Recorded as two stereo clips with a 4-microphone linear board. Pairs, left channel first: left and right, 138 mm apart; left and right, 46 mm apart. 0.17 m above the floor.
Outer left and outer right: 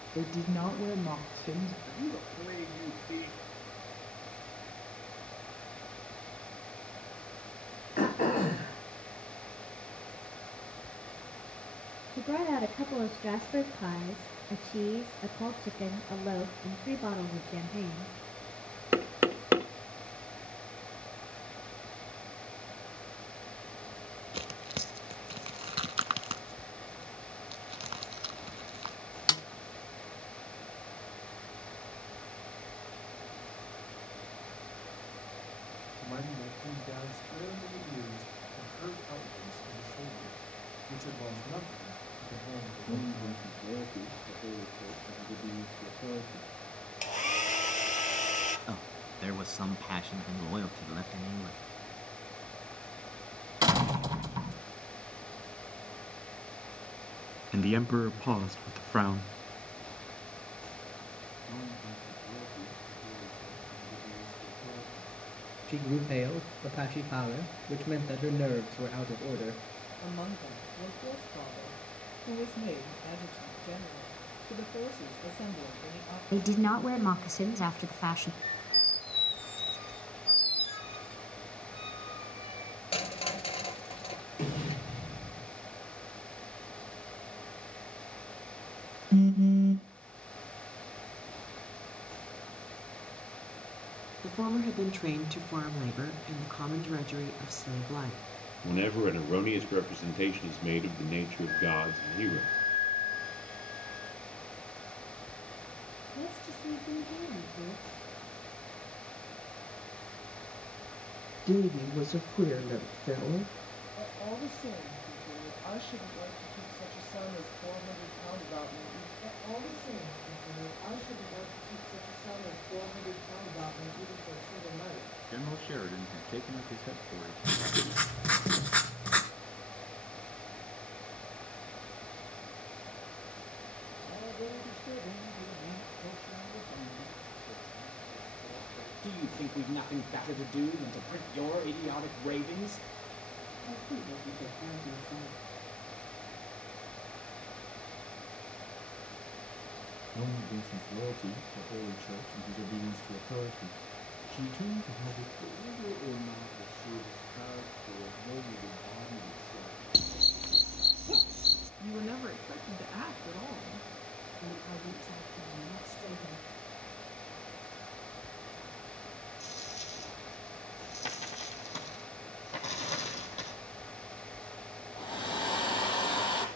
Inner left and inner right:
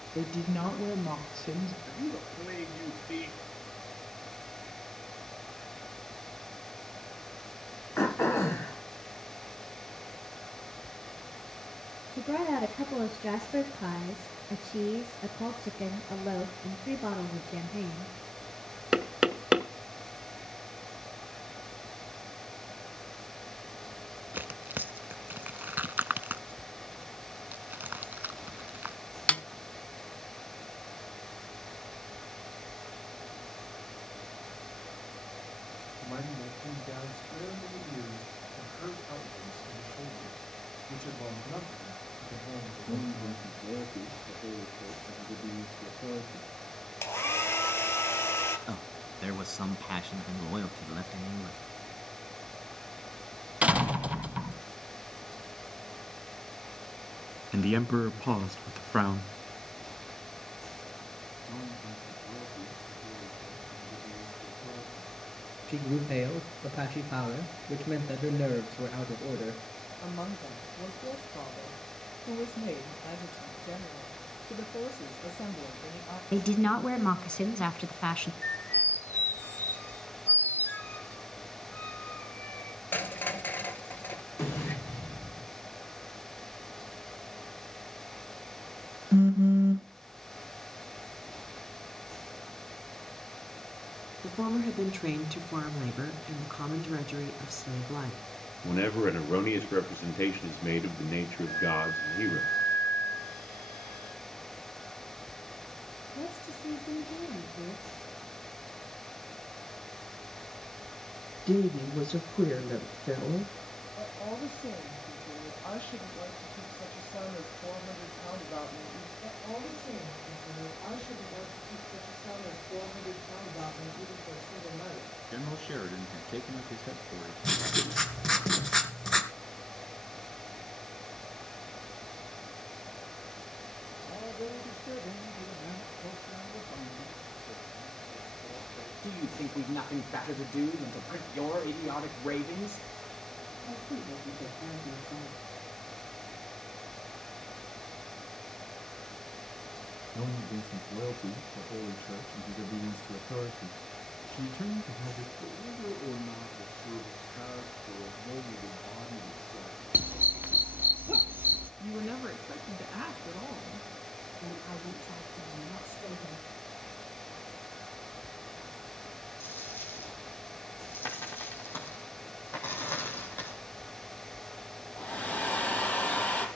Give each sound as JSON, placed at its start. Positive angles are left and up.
{"t": 0.1, "sound": "a woman speaking", "side_deg": 20, "distance_m": 5.0}
{"t": 1.9, "sound": "a man speaking", "side_deg": 25, "distance_m": 3.0}
{"t": 8.0, "sound": "throat clearing", "side_deg": 80, "distance_m": 9.0}
{"t": 12.2, "sound": "a woman speaking", "side_deg": 5, "distance_m": 2.5}
{"t": 18.9, "sound": "knocking", "side_deg": -15, "distance_m": 1.2}
{"t": 24.3, "sound": "tearing paper", "side_deg": -45, "distance_m": 0.7}
{"t": 29.3, "sound": "a snare drum", "side_deg": 30, "distance_m": 0.6}
{"t": 36.0, "sound": "a man speaking", "side_deg": 25, "distance_m": 8.0}
{"t": 42.9, "sound": "a man speaking", "side_deg": 35, "distance_m": 4.0}
{"t": 47.0, "sound": "a hair dryer", "side_deg": 65, "distance_m": 1.5}
{"t": 48.7, "sound": "a man speaking", "side_deg": -5, "distance_m": 1.3}
{"t": 53.6, "sound": "a door slam", "side_deg": -30, "distance_m": 3.5}
{"t": 57.5, "sound": "a man speaking", "side_deg": -5, "distance_m": 1.6}
{"t": 61.5, "sound": "a man speaking", "side_deg": 35, "distance_m": 8.0}
{"t": 65.7, "sound": "a man speaking", "side_deg": 0, "distance_m": 3.0}
{"t": 70.0, "sound": "a woman speaking", "side_deg": 70, "distance_m": 5.5}
{"t": 76.3, "sound": "a woman speaking", "side_deg": 20, "distance_m": 1.7}
{"t": 78.4, "sound": "a squeak", "side_deg": 45, "distance_m": 1.4}
{"t": 84.4, "sound": "an explosion", "side_deg": 75, "distance_m": 9.5}
{"t": 89.1, "sound": "a phone buzzing", "side_deg": -60, "distance_m": 0.7}
{"t": 94.2, "sound": "a woman speaking", "side_deg": -5, "distance_m": 1.6}
{"t": 98.6, "sound": "a man speaking", "side_deg": 60, "distance_m": 2.5}
{"t": 101.5, "sound": "a flute", "side_deg": 75, "distance_m": 7.0}
{"t": 106.2, "sound": "a woman speaking", "side_deg": 65, "distance_m": 5.0}
{"t": 111.5, "sound": "a woman speaking", "side_deg": 20, "distance_m": 2.5}
{"t": 114.0, "sound": "a woman speaking", "side_deg": 40, "distance_m": 5.0}
{"t": 119.2, "sound": "a woman speaking", "side_deg": 15, "distance_m": 7.5}
{"t": 125.3, "sound": "a man speaking", "side_deg": 10, "distance_m": 1.8}
{"t": 127.4, "sound": "writing", "side_deg": 10, "distance_m": 3.0}
{"t": 134.1, "sound": "a man speaking", "side_deg": 70, "distance_m": 4.5}
{"t": 139.0, "sound": "a man speaking", "side_deg": 65, "distance_m": 6.0}
{"t": 143.6, "sound": "a woman speaking", "side_deg": 35, "distance_m": 8.0}
{"t": 150.1, "sound": "a man speaking", "side_deg": 50, "distance_m": 2.0}
{"t": 155.4, "sound": "a man speaking", "side_deg": 55, "distance_m": 7.0}
{"t": 159.9, "sound": "a dog barking", "side_deg": -50, "distance_m": 1.1}
{"t": 161.8, "sound": "a woman speaking", "side_deg": -15, "distance_m": 1.5}
{"t": 164.4, "sound": "a woman speaking", "side_deg": 55, "distance_m": 9.0}
{"t": 169.4, "sound": "a dropped coin", "side_deg": 50, "distance_m": 3.5}
{"t": 175.0, "sound": "a hair dryer", "side_deg": 35, "distance_m": 4.5}